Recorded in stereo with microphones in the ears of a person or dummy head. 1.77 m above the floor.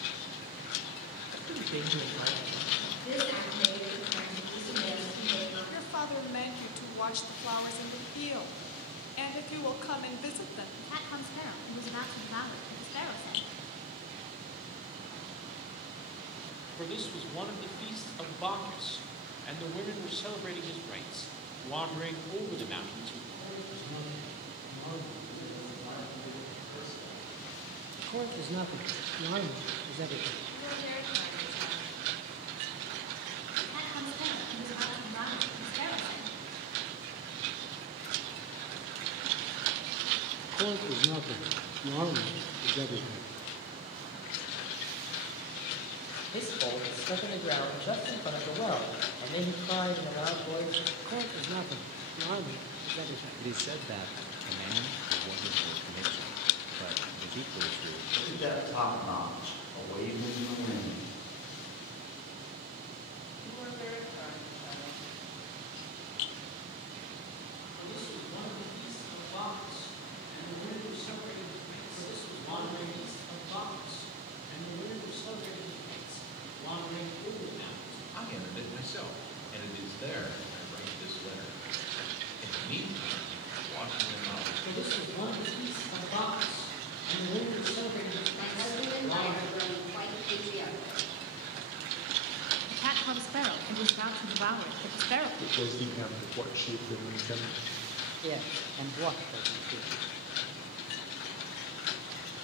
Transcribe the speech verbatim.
Your father meant you to watch the flowers in the field, and if you will come and visit them. That comes Sparrow, who was about to devour it, the sparrow said. For this was one of the feasts of Bacchus, and the women were celebrating his rites, wandering over the mountains with Corinth is nothing. Wine is everything. Corinth is nothing. Wine is everything. His bowl stuck in the ground just in front of the well, and then he cried in a loud voice, Corinth is nothing. Wine is everything. It is said that a man or woman will commit sin, but it is equally true. Look at that top notch, a wave in the wind. You are very kind, child. For this was one of the feasts of Bacchus, and the women were celebrating his rites. For this was one of the feasts of Bacchus, and the women were celebrating his rites, wandering over the mountains. I am in it myself, and it is there I write this letter. In the meantime, watching them out. For this was one of the feasts of Bacchus, and the women were celebrating his rites. My husband and I are growing quite patriarchal. The cat caught a sparrow and was about to devour it, but the sparrow... It was the end of what shape they were intended. Yes, and what does he do?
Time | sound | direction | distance
1.3 | a woman speaking | 45° right (ahead or behind) | 1.1 m
3.0 | a woman speaking | 60° left (ahead or behind) | 5 m
5.7 | a woman speaking | 75° left (ahead or behind) | 1.1 m
10.8 | a woman speaking | 70° left (ahead or behind) | 0.8 m
16.8 | a man speaking | 5° left (ahead or behind) | 1.4 m
23.3 | a man speaking | 80° left | 4.5 m
25.3 | a man speaking | 65° left (ahead or behind) | 4 m
28.1 | a man speaking | 35° right (ahead or behind) | 0.9 m
30.5 | a woman speaking | 55° left (ahead or behind) | 1.6 m
33.6 | a woman speaking | 75° right (ahead or behind) | 3.5 m
40.5 | a man speaking | 15° right (ahead or behind) | 0.8 m
46.3 | a man speaking | 25° left (ahead or behind) | 1.3 m
51.0 | a man speaking | 35° right (ahead or behind) | 0.7 m
53.4 | a man speaking | 30° right (ahead or behind) | 0.6 m
58.1 | a man speaking | 55° left (ahead or behind) | 5.5 m
63.4 | a woman speaking | 15° left (ahead or behind) | 3.5 m
67.8 | a man speaking | 55° left (ahead or behind) | 5 m
72.0 | a man speaking | 60° left (ahead or behind) | 6 m
78.1 | a man speaking | 10° left (ahead or behind) | 3 m
84.7 | a man speaking | 45° left (ahead or behind) | 2 m
88.4 | a woman speaking | 35° left (ahead or behind) | 4.5 m
92.7 | a woman speaking | 45° right (ahead or behind) | 0.8 m
95.4 | a man speaking | 15° left (ahead or behind) | 1.1 m
98.2 | a man speaking | 25° right (ahead or behind) | 0.6 m